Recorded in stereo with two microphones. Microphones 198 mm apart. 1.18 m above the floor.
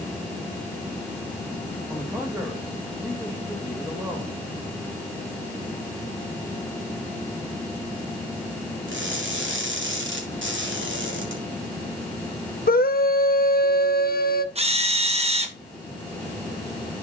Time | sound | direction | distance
1.9 | a man speaking | 15° right (ahead or behind) | 1.5 m
8.9 | crushing | 75° right (ahead or behind) | 1.8 m
12.7 | a scream | 50° left (ahead or behind) | 0.7 m
14.6 | a drill | 30° right (ahead or behind) | 0.7 m